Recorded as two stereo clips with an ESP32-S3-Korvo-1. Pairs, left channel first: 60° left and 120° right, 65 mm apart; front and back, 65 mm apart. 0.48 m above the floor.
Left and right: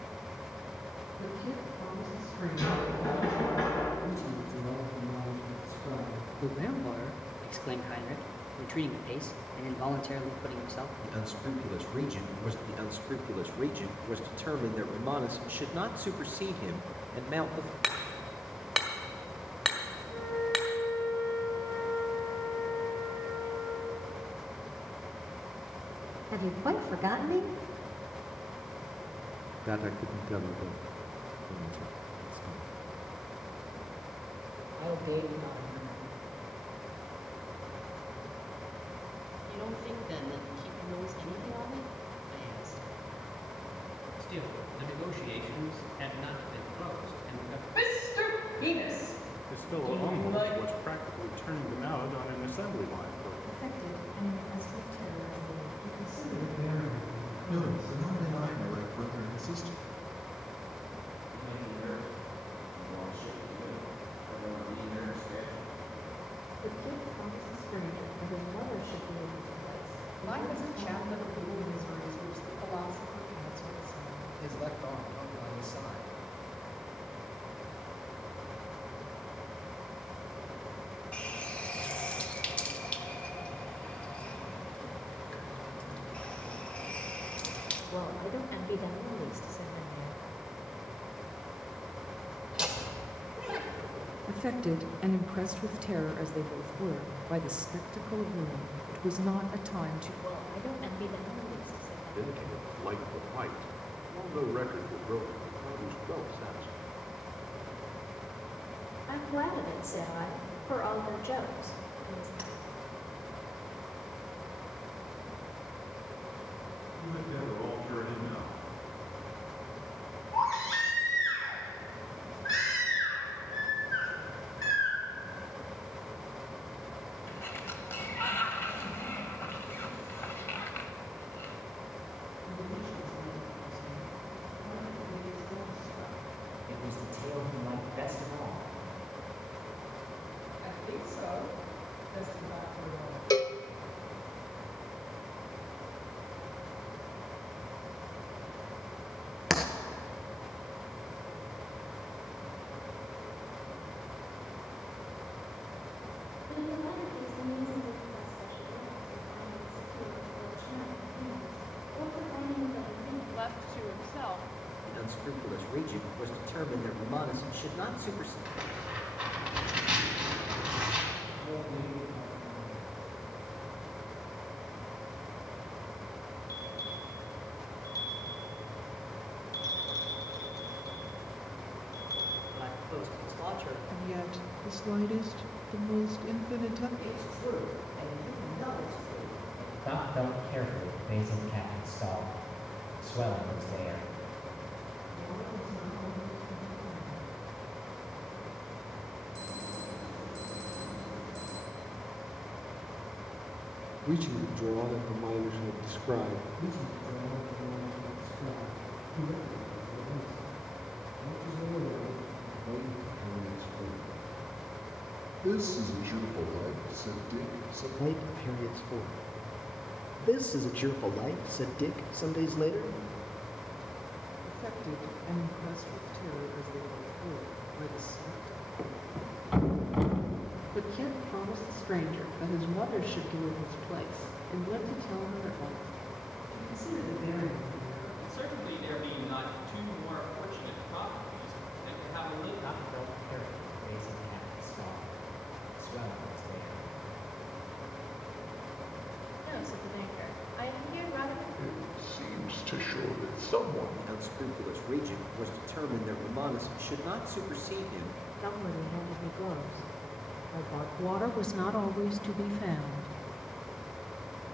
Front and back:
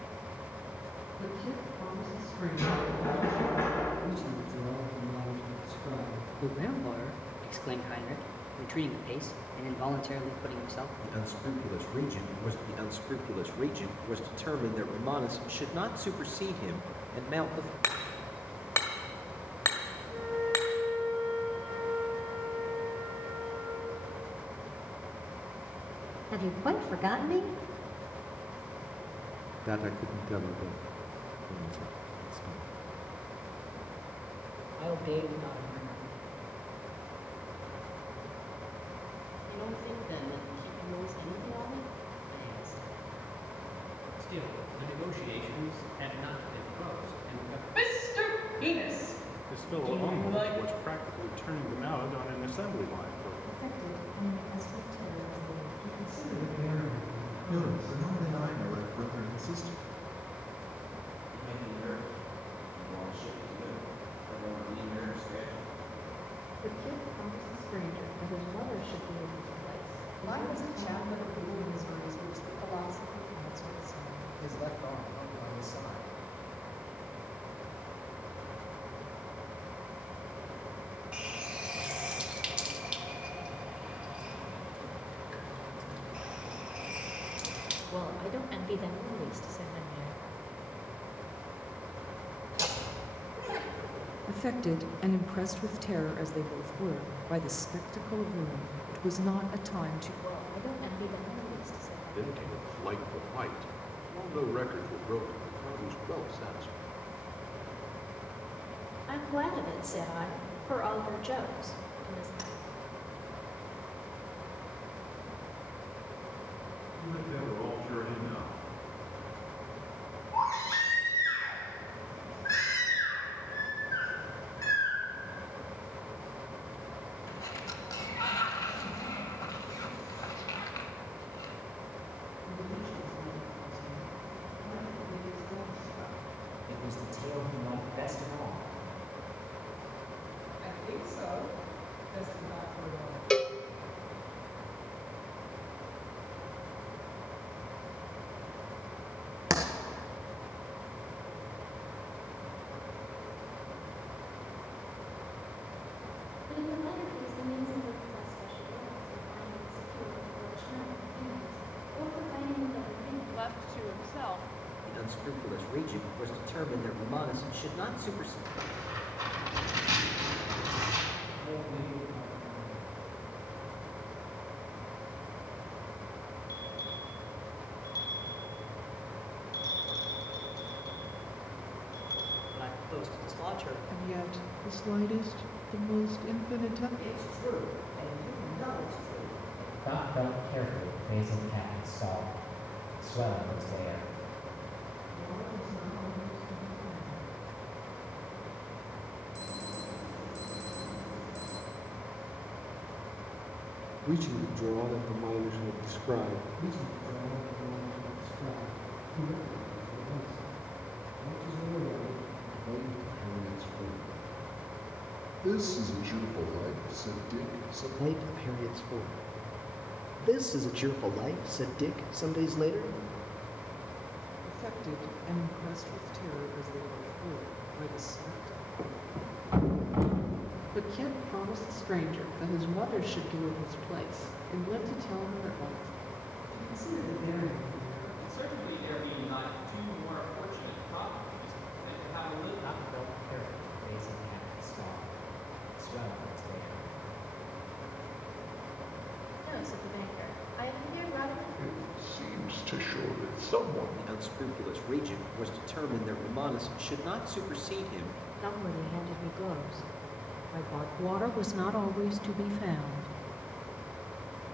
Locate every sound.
1.2 s a woman speaking: 80° left, 4.5 m
2.6 s knocking: 45° left, 4 m
4.0 s a man speaking: 100° left, 4.5 m
6.4 s a man speaking: 25° left, 0.8 m
11.0 s a man speaking: 40° right, 1.4 m
12.7 s a man speaking: 155° right, 0.8 m
17.8 s hammering: 25° right, 1.6 m
20.1 s a flute: 110° left, 8 m
26.3 s a woman speaking: 140° right, 0.9 m
29.6 s a man speaking: 135° right, 0.7 m
34.8 s a man speaking: 140° right, 1.6 m
39.5 s a woman speaking: 35° right, 1.5 m
44.2 s a man speaking: 140° left, 3 m
47.8 s a shout: 80° left, 4 m
49.5 s a man speaking: 45° left, 1.0 m
53.5 s a woman speaking: 5° left, 4.5 m
55.8 s a man speaking: 70° left, 2.5 m
57.5 s a man speaking: 150° left, 3.5 m
61.3 s a man speaking: 125° left, 6.5 m
66.6 s a woman speaking: 60° left, 1.5 m
70.3 s a woman speaking: straight ahead, 2.5 m
74.4 s a man speaking: straight ahead, 2.5 m
81.1 s a running tap: 120° left, 0.8 m
87.9 s a woman speaking: 95° left, 1.2 m
92.5 s laughter: 165° left, 2.5 m
94.3 s a woman speaking: 80° right, 0.7 m
100.2 s a woman speaking: 5° left, 1.4 m
102.1 s a man speaking: 90° right, 1.2 m
109.1 s a woman speaking: 80° left, 1.6 m
112.4 s tapping: straight behind, 2.5 m
117.0 s a man speaking: 60° left, 7 m
120.3 s a baby crying: 35° left, 4.5 m
127.3 s a sliding door: 10° left, 1.0 m
132.5 s a woman speaking: 55° left, 7 m
136.7 s a man speaking: 175° right, 2 m
140.6 s a woman speaking: 100° left, 8 m
143.3 s a cowbell: 75° left, 0.6 m
149.5 s writing: 150° left, 1.7 m
156.5 s a woman speaking: 80° left, 1.9 m
163.3 s a woman speaking: 30° left, 0.7 m
164.8 s a man speaking: 35° left, 1.3 m
168.4 s tearing paper: 165° left, 3.5 m
171.4 s a man speaking: 130° left, 6 m
176.5 s a bell: 20° left, 2.5 m
182.5 s a man speaking: 110° right, 1.5 m
183.9 s a woman speaking: 50° right, 0.8 m
187.0 s a man speaking: 70° left, 7 m
189.8 s a man speaking: straight ahead, 2.5 m
195.1 s a woman speaking: 125° left, 5.5 m
199.3 s an alarm: 35° left, 6 m
204.1 s a man speaking: 175° right, 1.0 m
206.6 s a man speaking: 105° left, 8 m
212.7 s a man speaking: 165° right, 1.4 m
218.0 s a man speaking: 115° left, 0.9 m
224.4 s a woman speaking: 105° left, 1.3 m
228.8 s a thud: 150° left, 1.5 m
230.7 s a woman speaking: 95° left, 1.3 m
236.5 s a man speaking: 30° left, 6 m
238.2 s a man speaking: 35° left, 4 m
242.6 s a man speaking: 25° left, 1.7 m
249.4 s a woman speaking: 25° left, 1.8 m
251.6 s a man speaking: 125° left, 1.5 m
254.0 s a man speaking: 115° right, 1.0 m
258.4 s a woman speaking: 85° left, 1.4 m
261.0 s a woman speaking: 115° left, 0.7 m